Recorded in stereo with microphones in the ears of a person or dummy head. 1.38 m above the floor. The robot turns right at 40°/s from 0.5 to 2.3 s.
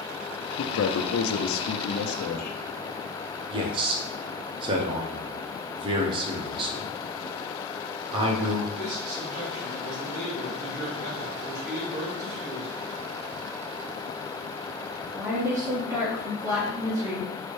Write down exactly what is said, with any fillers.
He tried to visit a sweet mustache. Yes, said Holly, very seriously. I will. This subjection was the leader of the drip method, which gave birth to fuel. Why are they so dark from black misery?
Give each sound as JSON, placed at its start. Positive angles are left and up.
{"t": 0.6, "sound": "a man speaking", "azimuth_deg": 60, "distance_m": 0.6}
{"t": 3.5, "sound": "a man speaking", "side_deg": -25, "distance_m": 0.9}
{"t": 8.8, "sound": "a man speaking", "side_deg": -45, "distance_m": 2.0}
{"t": 15.2, "sound": "a woman speaking", "side_deg": -15, "distance_m": 1.1}